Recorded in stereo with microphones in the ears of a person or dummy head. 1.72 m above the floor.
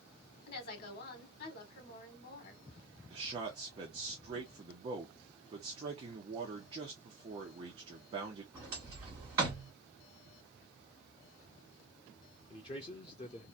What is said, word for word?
And as I go on, I love her more and more. The shot sped straight for the boat, but striking the water just before it reached her, bounded. Any traces that the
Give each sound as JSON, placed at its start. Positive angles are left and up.
{"t": 0.5, "sound": "a woman speaking", "side_deg": 55, "distance_m": 1.8}
{"t": 3.1, "sound": "a man speaking", "side_deg": -25, "distance_m": 0.7}
{"t": 8.5, "sound": "a sliding door", "side_deg": -10, "distance_m": 1.4}
{"t": 12.5, "sound": "a man speaking", "side_deg": 30, "distance_m": 0.5}